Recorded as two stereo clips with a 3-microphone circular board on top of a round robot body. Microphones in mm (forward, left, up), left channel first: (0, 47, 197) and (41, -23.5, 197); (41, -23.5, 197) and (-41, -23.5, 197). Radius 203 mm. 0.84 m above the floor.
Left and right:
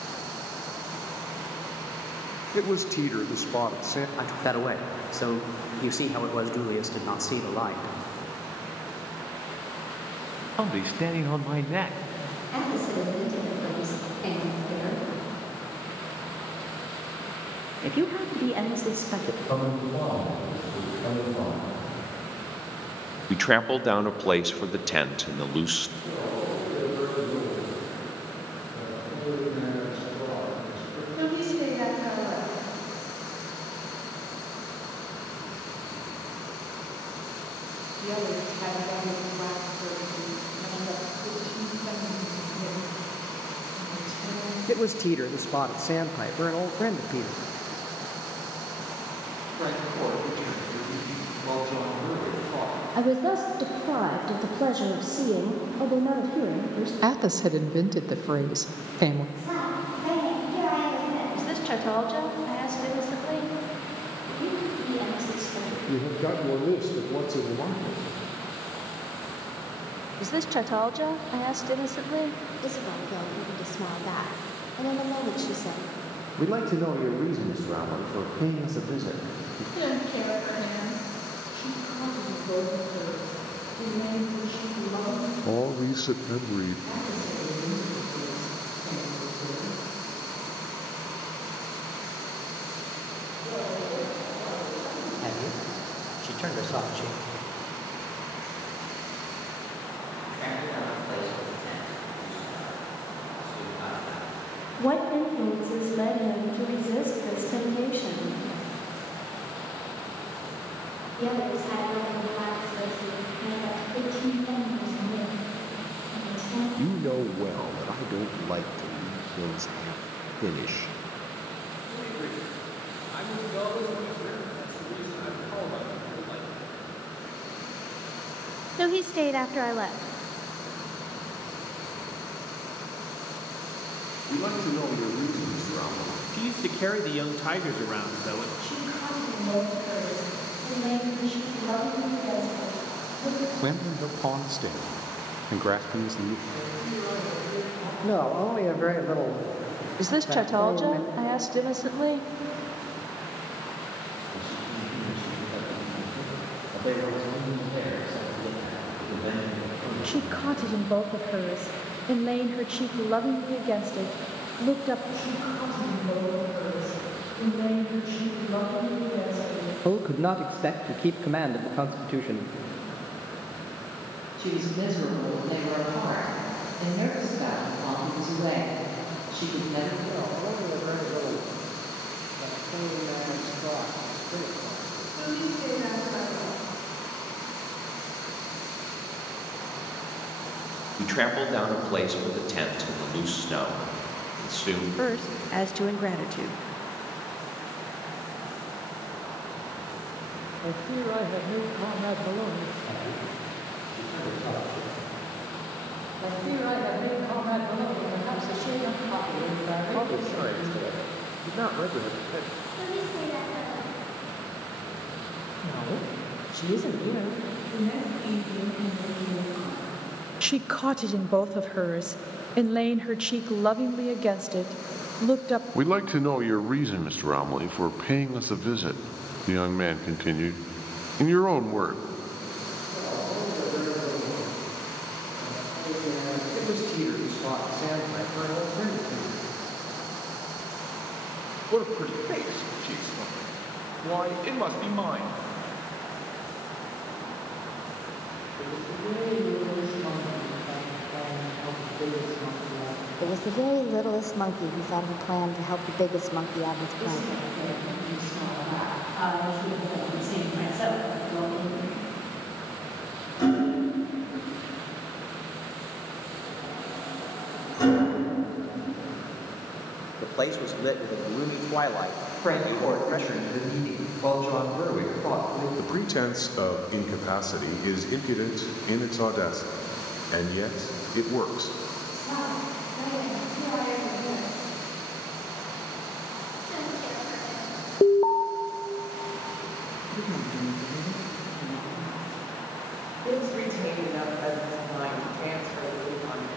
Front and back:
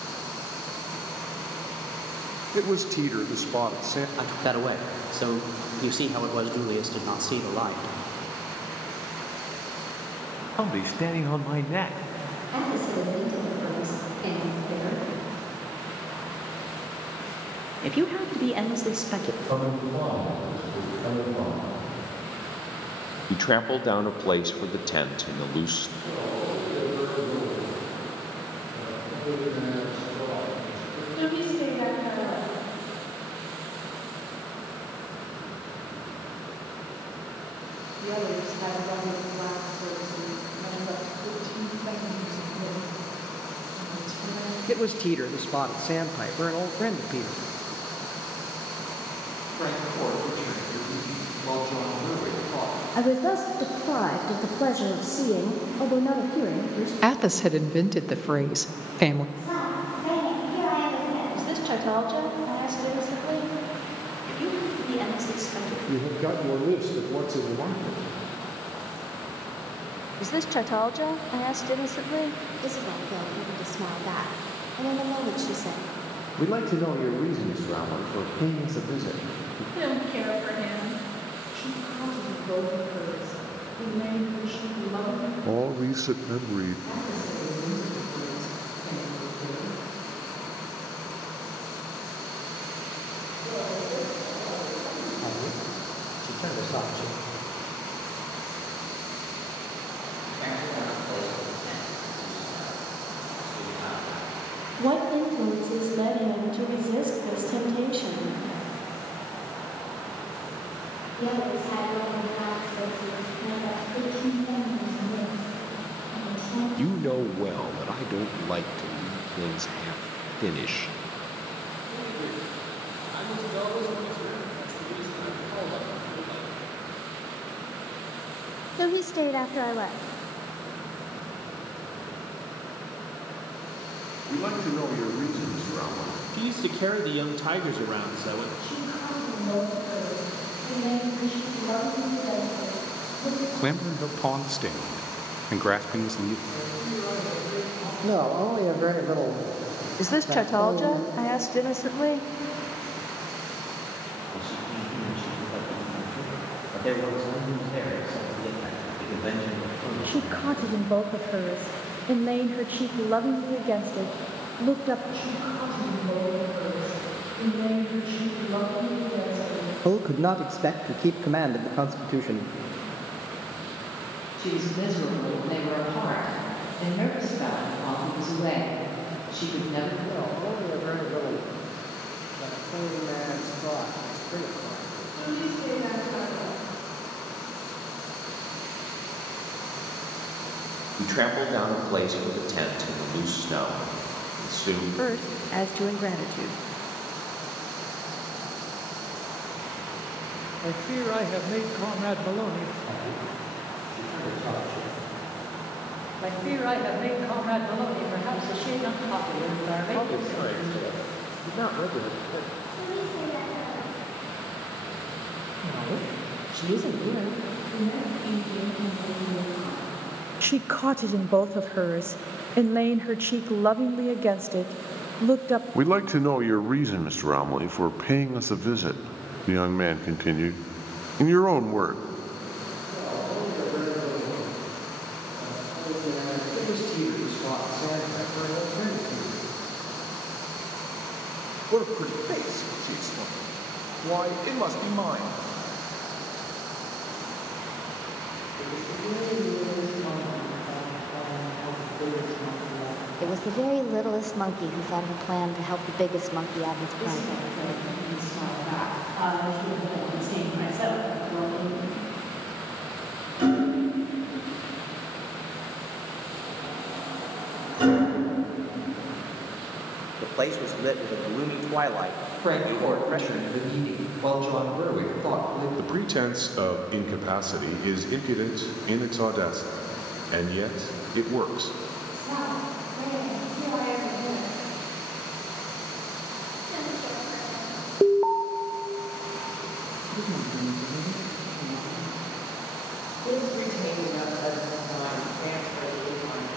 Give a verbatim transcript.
It was Teeter, the spotted sailor. I took that away. So you see how it was Julius did not see the light. Somebody's standing on my neck. After submitting to the purpose and consider. If you have to be endlessly speculative. We trampled down a place for the tent in the loose. Don't you say that, Carla? The others had gathered around for much less fifteen seconds ago. It was Teeter, the spotted sandpiper, an old friend of Peter. Frank Ford returned to duty while John Merwick fought. I was thus deprived of the pleasure of seeing, although not of hearing, first. Athos had invented the phrase family. Here I am again. Is this tautology? I asked innocently. If you have to be endlessly speculative. You have got your list of what's in the market. Is this tautology? I asked innocently. Isabel felt even to smile back, and in a moment she said, "We'd like to know your reason, Mister Allen, for paying us a visit." I don't care for him. She caught him both of hers. The name which she loved. All recent memory. She turned a soft cheek. What influences led him to resist this temptation? The others had already practiced and at fifteen seconds and you know well that I don't like to leave things half finished. I was always always here. That's the reason I called up the No, he stayed after I left. We'd like to know your reason, Mister Allen. He used to carry the young tigers around, so it. She caught him both hers. Clambering upon the stand and grasping his leaf. No, only a very little. Is this tautology? I asked innocently. But there was one there, so she caught it in both of hers, and laying her cheek lovingly against it, looked up. She caught it in both of hers, and laying her cheek lovingly against it. Hull could not expect to keep command of the Constitution. She was miserable when they were apart, and nervous about him while he was away. She could never. Well, only a very little. That plain man's thought. Don't you say that, Carla? We trampled down a place for the tent in the loose snow, and soon. First, as to ingratitude. I fear I have made Comrade Maloney. I fear I have made Comrade Maloney perhaps a shade unpopular with our neighbors. Oh, sorry, did not regular. Can we say that, Carla? No, she isn't here. She caught it in both of hers, and laying her cheek lovingly against it, looked up. We'd like to know your reason, Mister Romilly, for paying us a visit. The young man continued, in your own word. It was Teeter who spotted Sandpiper and old friend of Teeter. What a pretty face, she exclaimed. Why, it must be mine. It was the very littlest monkey who thought of a plan to help the biggest monkey out of his plan. I should have done the same myself. The place was lit with a gloomy twilight. Frank Ford pressured the meeting, while John Berwick fought with. The pretense of incapacity is impudent in its audacity, and yet it works. Please retain enough evidence nine to transfer the income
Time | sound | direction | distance
2.5 | a man speaking | 155° left | 0.8 m
4.2 | a man speaking | 170° left | 0.9 m
10.6 | a man speaking | 15° right | 0.8 m
12.5 | a woman speaking | 160° right | 3.5 m
17.8 | a woman speaking | 100° right | 0.9 m
19.4 | a man speaking | straight behind | 5 m
23.3 | a man speaking | 30° left | 0.5 m
26.0 | a man speaking | 140° right | 3.5 m
31.2 | a woman speaking | 10° right | 2.5 m
38.0 | a woman speaking | 140° right | 2 m
44.7 | a man speaking | 70° left | 0.6 m
49.6 | a woman speaking | 40° right | 2.5 m
53.0 | a woman speaking | 45° right | 1.0 m
57.0 | a woman speaking | 90° right | 0.6 m
59.4 | a woman speaking | 10° right | 4 m
61.3 | a woman speaking | 165° right | 1.9 m
64.3 | a woman speaking | 90° right | 2.5 m
65.9 | a man speaking | 150° left | 1.1 m
70.2 | a woman speaking | 35° right | 0.6 m
72.6 | a woman speaking | 145° left | 1.2 m
76.4 | a man speaking | 30° right | 1.0 m
79.8 | a woman speaking | 120° left | 1.4 m
81.5 | a woman speaking | 95° left | 1.7 m
85.4 | a man speaking | 140° left | 0.5 m
86.9 | a woman speaking | 30° right | 3.5 m
93.4 | a woman speaking | 130° right | 5 m
95.2 | a man speaking | 30° left | 1.5 m
100.2 | a man speaking | 170° right | 4.5 m
104.8 | a woman speaking | 175° right | 1.7 m
111.2 | a woman speaking | 25° left | 3.5 m
116.8 | a man speaking | 80° right | 0.7 m
121.9 | a man speaking | 170° right | 1.8 m
128.8 | a woman speaking | 10° left | 0.5 m
134.3 | a man speaking | 80° left | 1.5 m
136.3 | a man speaking | 170° right | 0.7 m
138.6 | a woman speaking | 30° left | 4 m
143.6 | a man speaking | 85° right | 0.6 m
146.5 | a man speaking | 55° right | 3.5 m
148.0 | a man speaking | 170° right | 1.0 m
150.0 | a woman speaking | 50° right | 0.8 m
154.3 | a man speaking | 70° right | 1.7 m
160.0 | a woman speaking | 130° right | 0.8 m
165.1 | a woman speaking | 170° left | 5 m
169.8 | a man speaking | 125° right | 0.6 m
174.4 | a woman speaking | 35° right | 1.8 m
180.0 | a man speaking | 45° right | 1.5 m
185.2 | a woman speaking | 10° left | 4.5 m
191.0 | a man speaking | 150° right | 1.6 m
195.0 | a woman speaking | 50° left | 0.7 m
200.6 | a man speaking | 95° right | 0.6 m
202.8 | a man speaking | 145° left | 2.5 m
206.2 | a man speaking | 100° right | 2.5 m
209.9 | a woman speaking | 15° right | 0.7 m
212.8 | a woman speaking | 25° left | 3.5 m
215.6 | a woman speaking | 155° left | 1.4 m
217.7 | a woman speaking | 15° left | 5 m
220.4 | a woman speaking | 135° right | 0.5 m
225.8 | a man speaking | 125° right | 0.5 m
232.9 | a man speaking | 140° right | 4.5 m
236.5 | a man speaking | 10° left | 1.7 m
241.7 | a man speaking | 130° right | 1.1 m
248.6 | a woman speaking | 20° left | 2.5 m
253.2 | a woman speaking | 90° left | 0.7 m
257.0 | a woman speaking | 60° right | 2.5 m
259.2 | a woman speaking | 150° right | 5.5 m
263.4 | hammering | 165° left | 5 m
270.2 | a man speaking | 145° left | 0.9 m
272.4 | a woman speaking | 175° right | 1.9 m
275.8 | a man speaking | 155° left | 0.8 m
282.1 | a woman speaking | 165° left | 3.5 m
286.7 | a woman speaking | 165° right | 3.5 m
288.0 | an alarm | 85° left | 0.6 m
290.1 | a man speaking | 170° right | 1.1 m
293.2 | a woman speaking | 5° left | 2.5 m